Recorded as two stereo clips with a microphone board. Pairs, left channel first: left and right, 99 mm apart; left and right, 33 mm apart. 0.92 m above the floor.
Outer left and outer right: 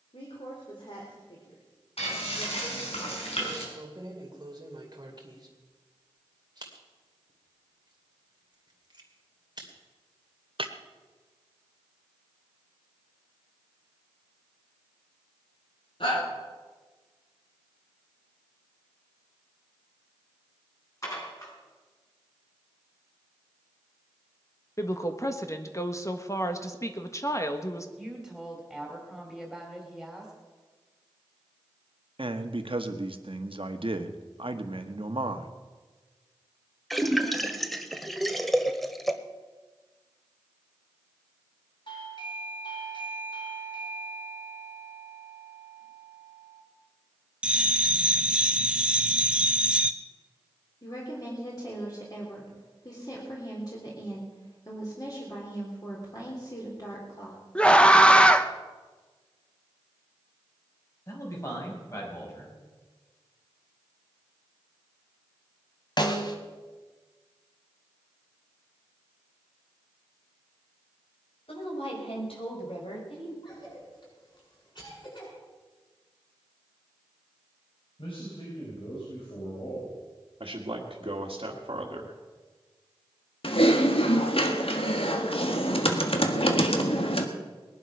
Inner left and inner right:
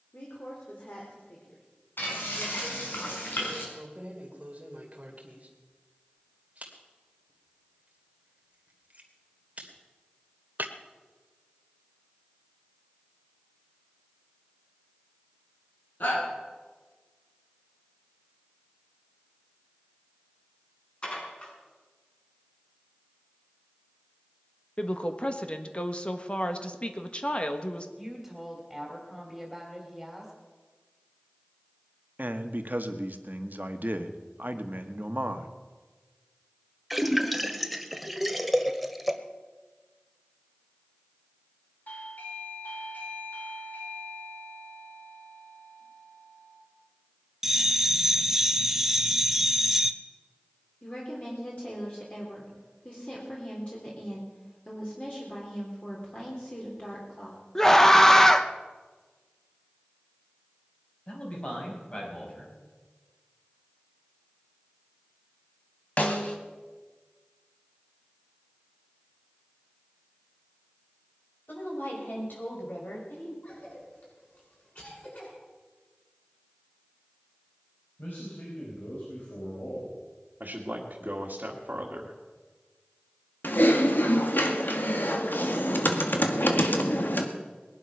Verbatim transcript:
Recourse with hats and figures. Opening and closing my car keys. Ah! Biblical precedent goes so far as to speak of a child who was. You told Abercrombie about it, he asked. And because of these things I did, I demand no mind. He recommended a tailor to Edward, who sent for him to the inn, and was measured by him for a plain suit of dark cloth. That'll be fine, cried Walter. Little White Hen told the River that he... Missus Higden goes before all. I should like to go a step farther.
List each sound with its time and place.
0.1 s a woman speaking: 65° left (ahead or behind), 3.5 m; by 3.0 s 35° left (ahead or behind), 4 m
2.0 s frying: 85° left, 5 m
3.8 s keys jangling: 45° right (ahead or behind), 2.5 m
10.6 s breaking glass: 60° right (ahead or behind), 1.2 m
16.0 s a shout: 60° left (ahead or behind), 8 m
21.0 s dishes clattering: 30° left (ahead or behind), 5.5 m
24.8 s a woman speaking: 30° left (ahead or behind), 1.4 m
28.0 s a woman speaking: 5° left (ahead or behind), 3 m
32.2 s a man speaking: 60° right (ahead or behind), 1.2 m
36.9 s a splash: centre (ahead or behind), 1.1 m
41.9 s a doorbell: 50° left (ahead or behind), 2.5 m
47.4 s a bell: 10° right (ahead or behind), 0.7 m
50.8 s a woman speaking: 40° left (ahead or behind), 3.5 m
57.5 s a scream: 10° left (ahead or behind), 1.0 m
61.1 s a man speaking: 35° left (ahead or behind), 5.5 m
66.0 s a snare drum: 45° left (ahead or behind), 1.9 m
71.5 s a woman speaking: 70° left (ahead or behind), 5.5 m
73.4 s a cough: 50° left (ahead or behind), 7.5 m
78.0 s a man speaking: 60° left (ahead or behind), 4.5 m
80.4 s a man speaking: 65° right (ahead or behind), 1.7 m
83.4 s typing on a keyboard: 70° left (ahead or behind), 1.6 m